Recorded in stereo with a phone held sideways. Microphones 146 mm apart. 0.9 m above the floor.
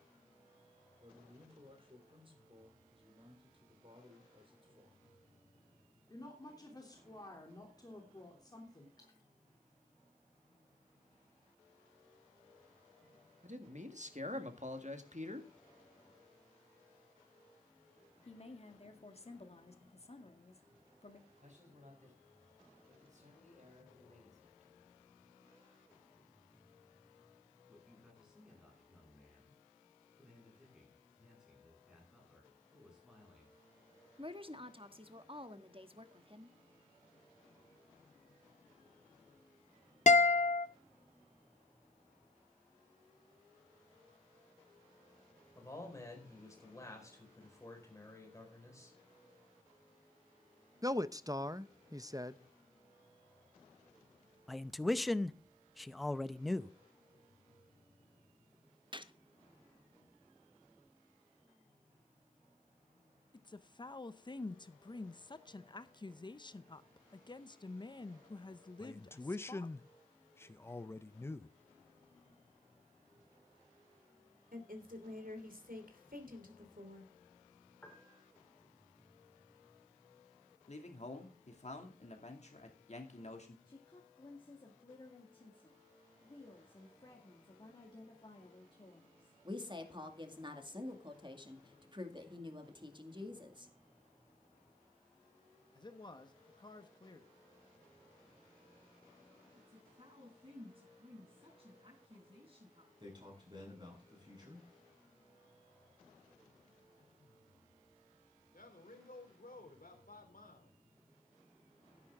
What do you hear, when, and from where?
1.0 s a man speaking: 35° right (ahead or behind), 3.5 m
6.1 s a woman speaking: 25° left (ahead or behind), 3 m
9.0 s a splash: 25° left (ahead or behind), 6.5 m
13.4 s a man speaking: 55° right (ahead or behind), 1.7 m
18.2 s a woman speaking: 45° left (ahead or behind), 1.8 m
21.3 s a man speaking: 55° right (ahead or behind), 7 m
27.7 s a man speaking: 5° right (ahead or behind), 8 m
34.2 s a woman speaking: 40° right (ahead or behind), 1.3 m
40.1 s a guitar: 55° left (ahead or behind), 0.7 m
45.5 s a man speaking: 20° left (ahead or behind), 5 m
50.8 s a man speaking: 25° right (ahead or behind), 0.6 m
54.5 s a man speaking: centre (ahead or behind), 0.6 m
58.9 s a gunshot: 35° right (ahead or behind), 0.6 m
63.3 s a woman speaking: 30° left (ahead or behind), 0.7 m
68.8 s a man speaking: 15° left (ahead or behind), 0.5 m
74.5 s a woman speaking: 80° right, 3 m
77.8 s a piano: 10° left (ahead or behind), 1.8 m
80.7 s a man speaking: 50° left (ahead or behind), 2.5 m
83.7 s a woman speaking: 35° left (ahead or behind), 2 m
89.5 s a woman speaking: 35° right (ahead or behind), 2 m
95.8 s a man speaking: 30° left (ahead or behind), 1.3 m
99.5 s a woman speaking: 40° right (ahead or behind), 9.5 m
103.0 s a man speaking: 30° right (ahead or behind), 8.5 m
108.5 s a man speaking: 75° left (ahead or behind), 3.5 m